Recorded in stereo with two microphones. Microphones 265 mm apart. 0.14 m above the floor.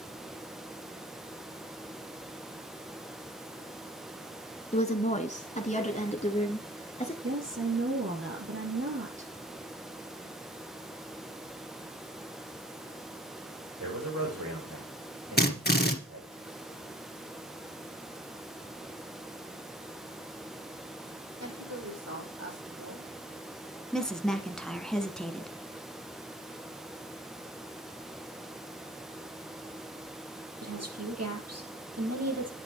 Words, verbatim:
There was a noise at the other end of the room. I said, yes, I know all that, but I'm not. There was a rosary on there. Missus McIntyre hesitated. It has few gaps, and maybe it is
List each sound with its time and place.
4.7 s a woman speaking: 25° left (ahead or behind), 1.1 m
7.2 s a woman speaking: 45° right (ahead or behind), 2.5 m
13.8 s a man speaking: 80° right, 8 m
15.4 s a drill: 40° left (ahead or behind), 2.5 m
21.4 s a woman speaking: 70° right (ahead or behind), 6 m
23.9 s a woman speaking: centre (ahead or behind), 1.1 m
30.6 s a woman speaking: 65° right (ahead or behind), 4 m